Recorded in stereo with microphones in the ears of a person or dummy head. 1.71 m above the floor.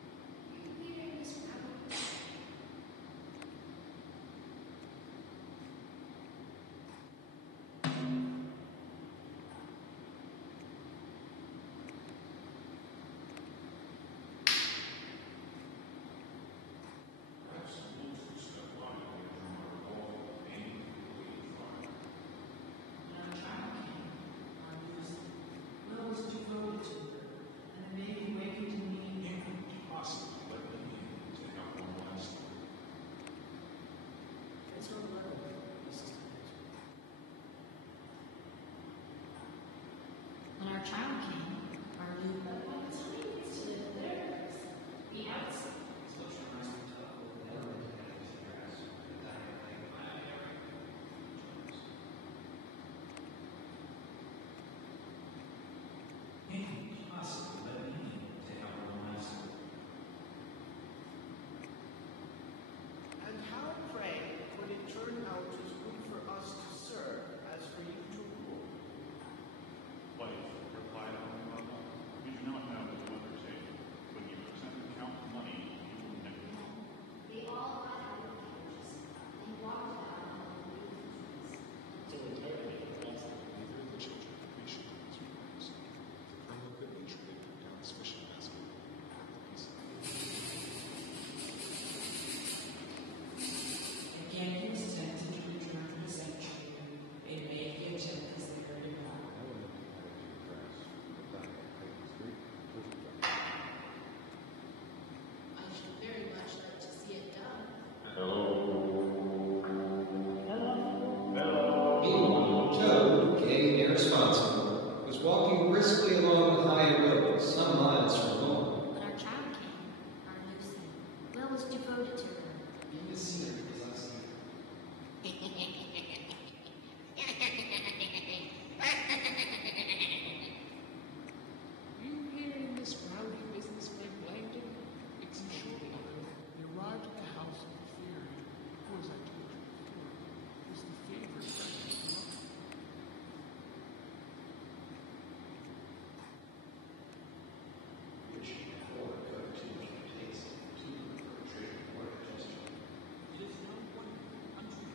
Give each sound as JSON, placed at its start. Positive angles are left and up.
{"t": 0.5, "sound": "a woman speaking", "side_deg": -70, "distance_m": 1.6}
{"t": 1.9, "sound": "tearing paper", "side_deg": -10, "distance_m": 2.5}
{"t": 7.8, "sound": "a snare drum", "side_deg": 60, "distance_m": 0.7}
{"t": 14.5, "sound": "a clap", "side_deg": 50, "distance_m": 0.7}
{"t": 17.4, "sound": "a man speaking", "side_deg": -50, "distance_m": 2.0}
{"t": 23.1, "sound": "a woman speaking", "side_deg": -55, "distance_m": 2.0}
{"t": 29.2, "sound": "a man speaking", "side_deg": -25, "distance_m": 2.0}
{"t": 34.7, "sound": "a man speaking", "side_deg": 80, "distance_m": 1.2}
{"t": 40.6, "sound": "a woman speaking", "side_deg": 75, "distance_m": 0.7}
{"t": 42.4, "sound": "a woman speaking", "side_deg": -20, "distance_m": 2.0}
{"t": 46.0, "sound": "a man speaking", "side_deg": -55, "distance_m": 3.0}
{"t": 47.4, "sound": "a man speaking", "side_deg": -20, "distance_m": 2.5}
{"t": 49.8, "sound": "a man speaking", "side_deg": -60, "distance_m": 2.0}
{"t": 56.5, "sound": "a man speaking", "side_deg": 60, "distance_m": 1.9}
{"t": 63.2, "sound": "a man speaking", "side_deg": 35, "distance_m": 0.7}
{"t": 70.2, "sound": "a man speaking", "side_deg": 10, "distance_m": 1.3}
{"t": 76.4, "sound": "a woman speaking", "side_deg": 15, "distance_m": 3.0}
{"t": 82.1, "sound": "a man speaking", "side_deg": -35, "distance_m": 1.9}
{"t": 83.5, "sound": "a man speaking", "side_deg": 55, "distance_m": 0.8}
{"t": 89.8, "sound": "writing", "side_deg": 45, "distance_m": 1.3}
{"t": 94.1, "sound": "a woman speaking", "side_deg": -80, "distance_m": 1.2}
{"t": 99.3, "sound": "a man speaking", "side_deg": -20, "distance_m": 0.5}
{"t": 103.2, "sound": "a clap", "side_deg": -70, "distance_m": 1.7}
{"t": 105.5, "sound": "a woman speaking", "side_deg": 65, "distance_m": 1.3}
{"t": 108.0, "sound": "singing", "side_deg": 15, "distance_m": 1.1}
{"t": 112.0, "sound": "a man speaking", "side_deg": -50, "distance_m": 1.7}
{"t": 118.9, "sound": "a woman speaking", "side_deg": 70, "distance_m": 1.0}
{"t": 122.9, "sound": "a man speaking", "side_deg": 20, "distance_m": 1.0}
{"t": 125.2, "sound": "laughter", "side_deg": 60, "distance_m": 0.8}
{"t": 131.9, "sound": "a woman speaking", "side_deg": 30, "distance_m": 0.6}
{"t": 135.4, "sound": "a woman speaking", "side_deg": 70, "distance_m": 0.5}
{"t": 141.4, "sound": "keys jangling", "side_deg": -10, "distance_m": 1.9}
{"t": 148.2, "sound": "a man speaking", "side_deg": -35, "distance_m": 2.5}
{"t": 153.3, "sound": "a man speaking", "side_deg": -25, "distance_m": 0.8}